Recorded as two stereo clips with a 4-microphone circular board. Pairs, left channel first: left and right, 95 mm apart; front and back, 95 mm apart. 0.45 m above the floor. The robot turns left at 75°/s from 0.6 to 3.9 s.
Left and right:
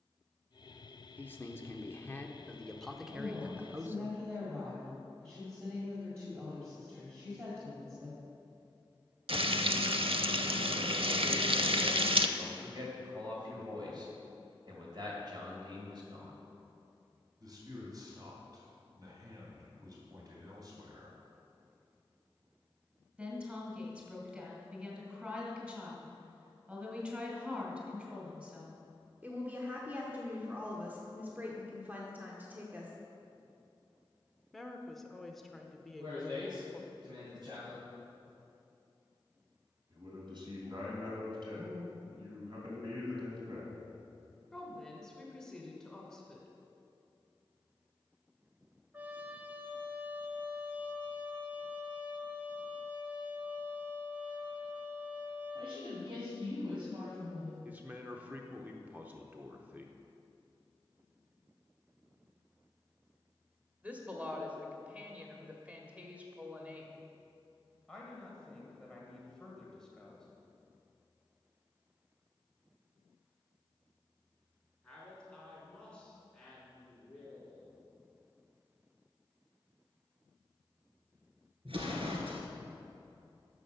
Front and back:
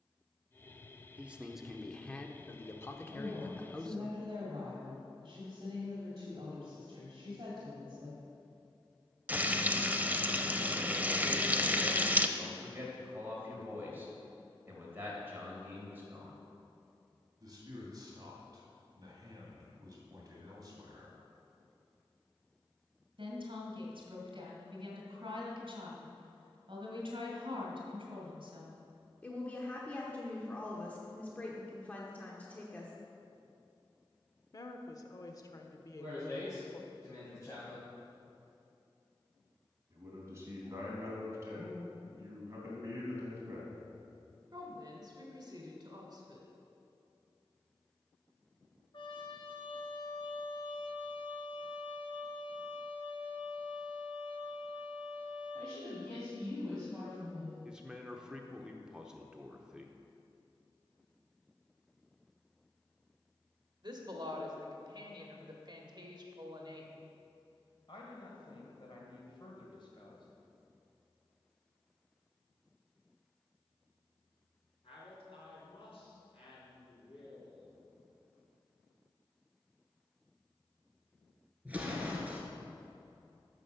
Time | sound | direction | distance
1.2 | a man speaking | 130° left | 0.7 m
3.1 | a woman speaking | 85° right | 2 m
9.3 | frying | 105° right | 0.5 m
12.4 | a man speaking | 115° right | 2.5 m
17.4 | a man speaking | 135° right | 2.5 m
23.2 | a woman speaking | 165° right | 2.5 m
29.2 | a woman speaking | 50° right | 1.1 m
34.5 | a woman speaking | 5° left | 0.9 m
36.0 | a man speaking | 55° right | 3.5 m
39.9 | a man speaking | 120° right | 3 m
44.5 | a woman speaking | 170° left | 1.8 m
48.9 | a trumpet | 20° right | 1.0 m
55.5 | a woman speaking | 80° right | 3 m
57.6 | a man speaking | 115° right | 0.7 m
63.8 | a woman speaking | 160° right | 1.5 m
67.9 | a man speaking | 10° left | 2.5 m
74.8 | a man speaking | 10° left | 3.5 m
81.7 | an explosion | 105° right | 1.7 m